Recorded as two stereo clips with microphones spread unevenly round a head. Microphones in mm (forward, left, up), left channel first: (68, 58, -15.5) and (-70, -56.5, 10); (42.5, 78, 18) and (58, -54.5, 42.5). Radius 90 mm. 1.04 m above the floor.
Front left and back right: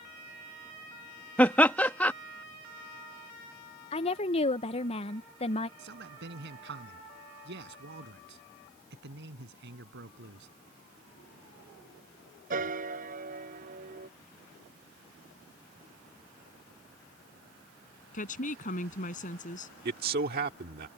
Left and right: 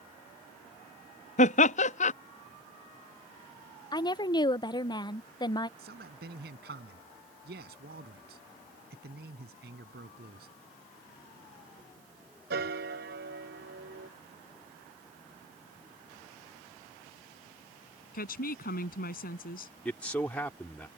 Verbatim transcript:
I never knew a better man than my... Sell that Benningham Common. Yes, Waldron's. At the name, his anger broke loose. Catch me coming to my senses. It so happened that...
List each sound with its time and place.
1.4 s laughter: 120° left
3.9 s a woman speaking: 75° left
5.8 s a man speaking: 110° right
12.5 s a piano: 95° right
18.1 s a woman speaking: 90° left
19.9 s a man speaking: straight behind